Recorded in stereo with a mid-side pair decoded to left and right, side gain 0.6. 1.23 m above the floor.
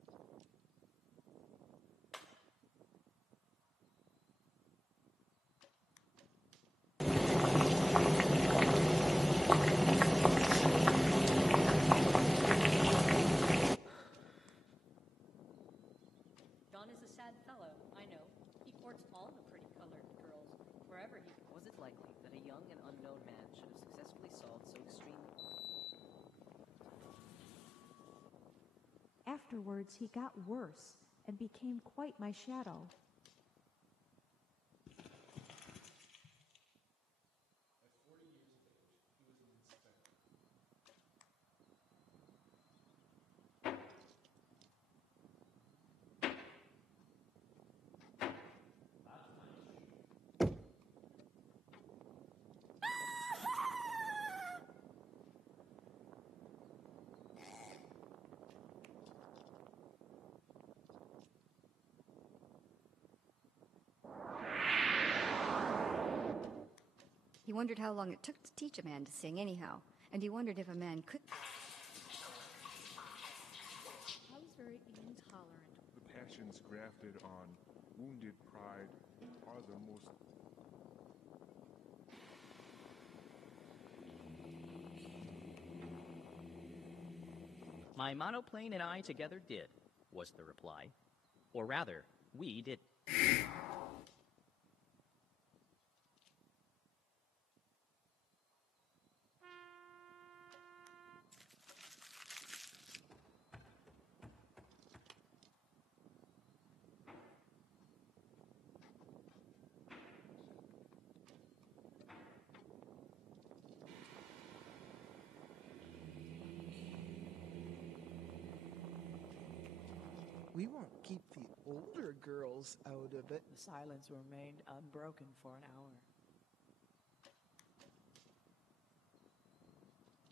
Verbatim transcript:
Afterwards, he got worse and became quite my shadow. At forty years of age, he was an inspector. He wondered how long it took to teach a man to sing anyhow, and he wondered if a man could... I was very intolerant. The passions grafted on wounded pride are the most... My monoplane and I together did, was the reply. Or rather, we did. We won't keep the older girls out of it. The silence remained unbroken for an hour.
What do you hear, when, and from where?
2.1 s breaking glass: 5° left, 3.5 m
7.0 s boiling: straight ahead, 0.7 m
13.9 s breathing: 10° left, 5.5 m
16.7 s a woman speaking: 15° right, 3.5 m
21.5 s a man speaking: 50° left, 2 m
25.4 s a sliding door: 65° left, 0.6 m
29.3 s a woman speaking: 30° left, 1.1 m
34.9 s crumpling: 40° left, 6 m
37.8 s a man speaking: 60° right, 9 m
43.6 s hammering: 60° left, 2.5 m
49.0 s a man speaking: 40° left, 9.5 m
50.4 s knocking: 5° right, 0.5 m
52.8 s laughter: 20° right, 1.4 m
57.4 s a squeak: 20° left, 3 m
64.0 s a whoosh: 30° right, 1.6 m
67.5 s a woman speaking: 30° right, 0.8 m
71.3 s dripping: 40° left, 2.5 m
74.3 s a woman speaking: 45° left, 1.8 m
75.9 s a man speaking: 35° left, 1.9 m
79.2 s a snare drum: 25° right, 8.5 m
82.1 s singing: 10° left, 1.6 m
88.0 s a man speaking: 30° left, 0.6 m
93.1 s a hiss: 70° left, 0.8 m
99.4 s a trumpet: 40° right, 1.5 m
101.3 s crumpling: straight ahead, 0.8 m
103.1 s running footsteps: 10° left, 5 m
105.1 s tapping: 25° right, 0.8 m
107.1 s hammering: 20° left, 9.5 m
113.9 s singing: 65° right, 6 m
120.5 s a woman speaking: 50° right, 0.6 m
123.5 s a woman speaking: 15° left, 1.5 m